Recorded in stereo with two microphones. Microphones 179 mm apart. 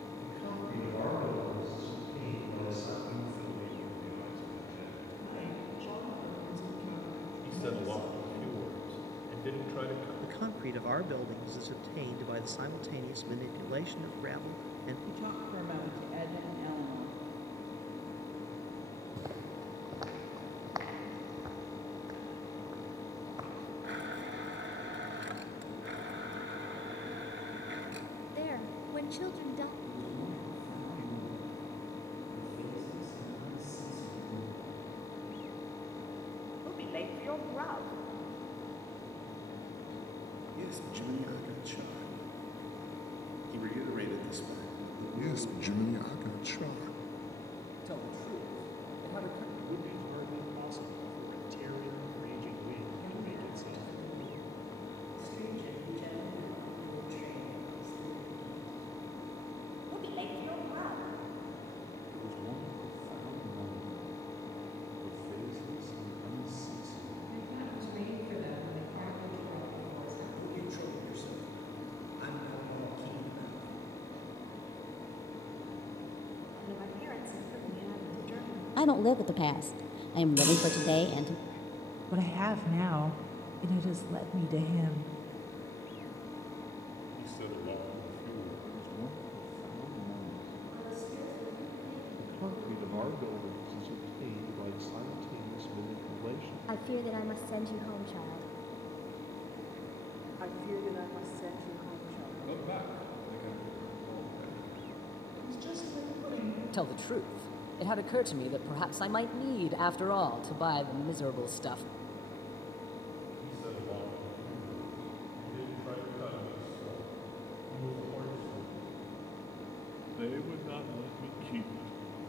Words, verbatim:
The concrete of our buildings is obtained by the simultaneous manipulation of gravel and... We talked for a moment to Edna and Eleanor. There, when children die... We'll be late for your grub. Yes, but Jiminy, I got shot. He reiterated this fact. Yes, but Jiminy, I got shot. Tell the truth. And how to cut it would be hardly possible for a terrier raging wind to make itself. Strange and gentlemen will train. We'll be late for your grub. There was one profound moment. Her faces and unceasing. They thought it was made for them when they carved it out. Control yourself. I'm not all keen about it. One of my parents is putting me out of the journal. I don't live with the past. I am living for today and to... What I have now, and it has led me to him. He said a lot of fuel. The concrete of our buildings is obtained by simultaneous manipulation. I fear that I must send you home, child. I fear that I must send you home, child. Go back. It's just like tell the truth. It had occurred to me that perhaps I might need, after all, to buy the miserable stuff. He said a lot. He didn't try to cut me, so he was a hard. They would not let me keep it.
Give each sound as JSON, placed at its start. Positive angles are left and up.
{"t": 0.2, "sound": "a man speaking", "side_deg": 65, "distance_m": 6.5}
{"t": 3.1, "sound": "a man speaking", "side_deg": -65, "distance_m": 7.0}
{"t": 5.1, "sound": "a woman speaking", "side_deg": 40, "distance_m": 5.0}
{"t": 7.4, "sound": "a man speaking", "side_deg": 5, "distance_m": 4.0}
{"t": 10.2, "sound": "a man speaking", "side_deg": -80, "distance_m": 0.6}
{"t": 15.1, "sound": "a woman speaking", "side_deg": -45, "distance_m": 1.4}
{"t": 19.2, "sound": "footsteps", "side_deg": -20, "distance_m": 1.7}
{"t": 23.8, "sound": "a blender", "side_deg": -85, "distance_m": 1.1}
{"t": 28.4, "sound": "a woman speaking", "side_deg": 65, "distance_m": 0.9}
{"t": 29.8, "sound": "a man speaking", "side_deg": 40, "distance_m": 9.5}
{"t": 36.6, "sound": "a woman speaking", "side_deg": 10, "distance_m": 2.5}
{"t": 40.5, "sound": "a man speaking", "side_deg": -80, "distance_m": 2.5}
{"t": 45.2, "sound": "a man speaking", "side_deg": 70, "distance_m": 0.8}
{"t": 47.9, "sound": "a man speaking", "side_deg": 25, "distance_m": 1.6}
{"t": 49.6, "sound": "a man speaking", "side_deg": -60, "distance_m": 2.5}
{"t": 53.0, "sound": "a woman speaking", "side_deg": 75, "distance_m": 7.0}
{"t": 59.9, "sound": "a woman speaking", "side_deg": -30, "distance_m": 4.0}
{"t": 62.1, "sound": "a man speaking", "side_deg": -20, "distance_m": 2.0}
{"t": 67.3, "sound": "a woman speaking", "side_deg": -55, "distance_m": 8.5}
{"t": 70.4, "sound": "a man speaking", "side_deg": 85, "distance_m": 5.0}
{"t": 76.6, "sound": "a woman speaking", "side_deg": 10, "distance_m": 4.0}
{"t": 78.8, "sound": "a woman speaking", "side_deg": 30, "distance_m": 0.5}
{"t": 80.4, "sound": "a chime", "side_deg": -10, "distance_m": 3.5}
{"t": 82.1, "sound": "a woman speaking", "side_deg": -15, "distance_m": 0.7}
{"t": 87.2, "sound": "a man speaking", "side_deg": 80, "distance_m": 2.0}
{"t": 88.7, "sound": "a man speaking", "side_deg": 20, "distance_m": 1.0}
{"t": 90.7, "sound": "a woman speaking", "side_deg": -15, "distance_m": 8.5}
{"t": 92.2, "sound": "a man speaking", "side_deg": -35, "distance_m": 0.8}
{"t": 96.7, "sound": "a woman speaking", "side_deg": 25, "distance_m": 1.3}
{"t": 100.4, "sound": "a woman speaking", "side_deg": -15, "distance_m": 1.8}
{"t": 102.5, "sound": "a man speaking", "side_deg": 65, "distance_m": 2.5}
{"t": 105.3, "sound": "a woman speaking", "side_deg": -25, "distance_m": 5.5}
{"t": 106.7, "sound": "a man speaking", "side_deg": 25, "distance_m": 0.7}
{"t": 113.4, "sound": "a man speaking", "side_deg": 0, "distance_m": 5.5}
{"t": 120.2, "sound": "a man speaking", "side_deg": -10, "distance_m": 1.6}